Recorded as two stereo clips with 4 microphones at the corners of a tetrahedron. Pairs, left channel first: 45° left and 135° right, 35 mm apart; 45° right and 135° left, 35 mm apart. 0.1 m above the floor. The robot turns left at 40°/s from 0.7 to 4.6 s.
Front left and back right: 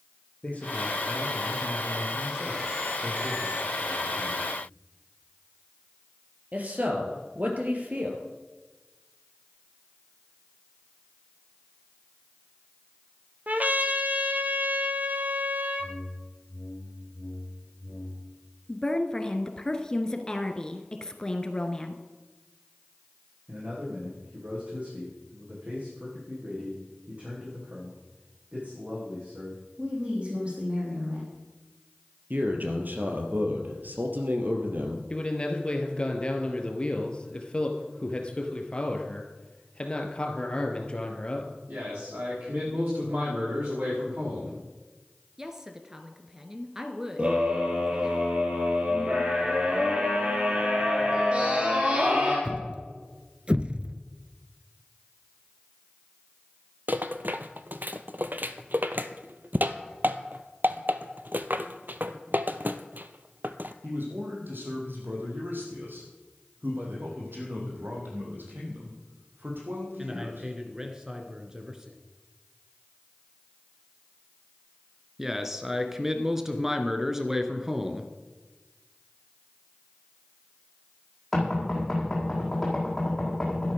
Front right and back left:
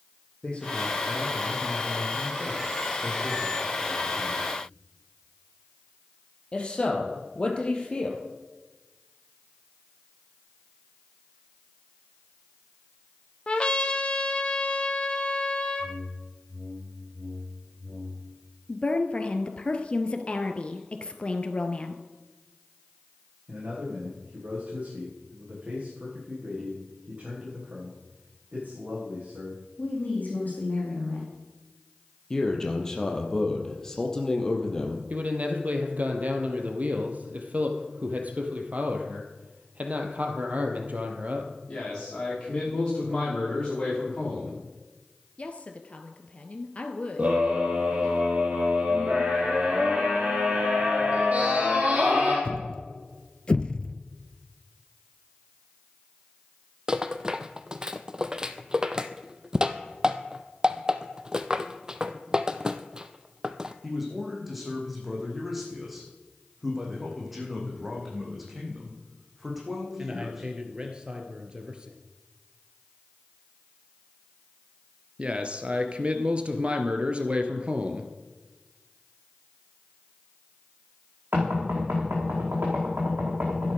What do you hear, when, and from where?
0.4 s a man speaking: 5° left, 3.5 m; by 4.6 s 150° right, 3.5 m
6.5 s a man speaking: 100° right, 3 m
13.5 s a trumpet: 100° right, 1.1 m
15.8 s a whoosh: 100° left, 2 m
18.7 s a woman speaking: 15° right, 1.3 m
23.5 s a man speaking: straight behind, 6.5 m
29.8 s a woman speaking: 80° right, 5.5 m
32.3 s a man speaking: 115° right, 2 m
35.1 s a man speaking: 100° left, 2.0 m
41.7 s a man speaking: 115° right, 8.5 m
45.4 s a woman speaking: 65° right, 1.6 m
47.2 s a scream: 175° left, 3.5 m
52.5 s a thud: 90° right, 0.5 m
56.9 s a rattle: 160° right, 0.7 m
63.8 s a man speaking: 140° right, 4 m
70.0 s a man speaking: 170° left, 1.8 m
75.2 s a man speaking: 155° left, 1.3 m
81.3 s knocking: 125° left, 4.5 m